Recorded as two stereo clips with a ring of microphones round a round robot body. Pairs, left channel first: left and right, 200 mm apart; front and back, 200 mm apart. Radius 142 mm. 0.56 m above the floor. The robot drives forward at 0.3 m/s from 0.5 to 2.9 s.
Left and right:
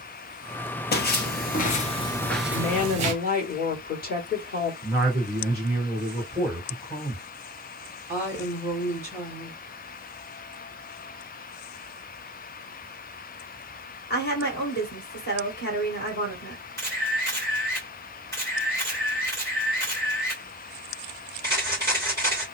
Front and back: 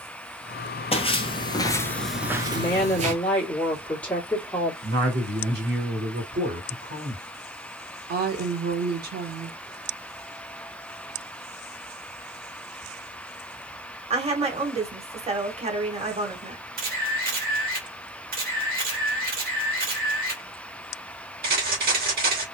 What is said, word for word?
Man and the light wore a protective hull. Neither the engineer nor the reporter could call. I am William Charlie. I have my own business to settle with Katerina Ivanovna.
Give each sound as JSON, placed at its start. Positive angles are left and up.
{"t": 0.9, "sound": "footsteps", "azimuth_deg": 60, "distance_m": 1.0}
{"t": 2.5, "sound": "a woman speaking", "azimuth_deg": 75, "distance_m": 1.7}
{"t": 4.8, "sound": "a man speaking", "azimuth_deg": 175, "distance_m": 2.0}
{"t": 8.1, "sound": "a woman speaking", "azimuth_deg": -170, "distance_m": 1.1}
{"t": 14.1, "sound": "a woman speaking", "azimuth_deg": 125, "distance_m": 1.5}
{"t": 16.8, "sound": "a camera shutter", "azimuth_deg": 160, "distance_m": 1.7}